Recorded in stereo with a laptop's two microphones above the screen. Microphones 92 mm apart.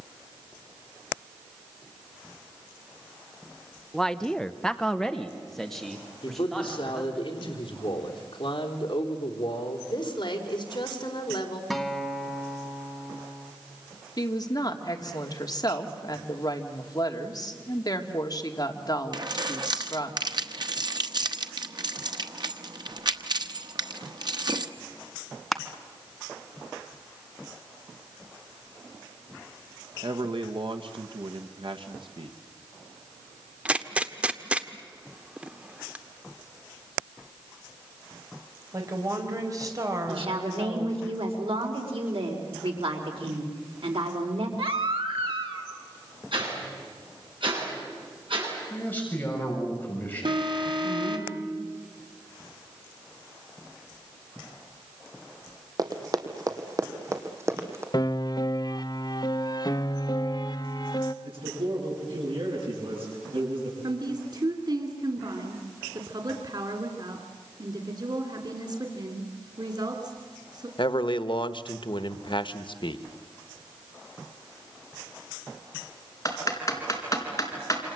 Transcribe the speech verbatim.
"Why, dear, back already," said she. He put the salad into his wallet, climbed over the wall. "This leg is just on a level." She was not excellent herself at the writing of letters, and therefore she got Dolly to be scribe. Everly launched into an impassioned speech. "Like a wandering star." "He shall remain with you as long as you live," replied the king, "and I will never..." I ask the honorable permission. It's deplorable peculiarity was there was a... From these two things combined, the public power without, individual happiness within, results... So Everly launched into an impassioned speech.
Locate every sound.
3.9 s a man speaking: 5° left (ahead or behind), 0.9 m
6.2 s a man speaking: 60° left (ahead or behind), 3.5 m
9.9 s a woman speaking: 60° left (ahead or behind), 4.5 m
11.7 s a guitar: centre (ahead or behind), 2.5 m
14.2 s a woman speaking: 45° left (ahead or behind), 2.5 m
19.1 s keys jangling: 50° right (ahead or behind), 1.1 m
25.5 s crushing: centre (ahead or behind), 1.6 m
30.0 s a man speaking: 65° right (ahead or behind), 1.2 m
33.6 s a gunshot: 15° right (ahead or behind), 1.4 m
38.7 s a woman speaking: 40° right (ahead or behind), 4.5 m
40.1 s a woman speaking: 80° right, 4.5 m
44.6 s a baby crying: 75° right (ahead or behind), 2.5 m
46.3 s a whoosh: 65° right (ahead or behind), 10 m
48.7 s a man speaking: 20° left (ahead or behind), 7 m
50.2 s an alarm: 60° right (ahead or behind), 2.5 m
55.8 s running footsteps: 45° right (ahead or behind), 2.5 m; by 57.8 s 30° right (ahead or behind), 3.5 m
57.9 s a piano: 50° left (ahead or behind), 0.9 m
61.2 s a man speaking: 75° right (ahead or behind), 9 m
63.8 s a woman speaking: 50° right (ahead or behind), 3 m
70.8 s a man speaking: 65° left (ahead or behind), 1.0 m
76.2 s typing on a keyboard: 35° left (ahead or behind), 4 m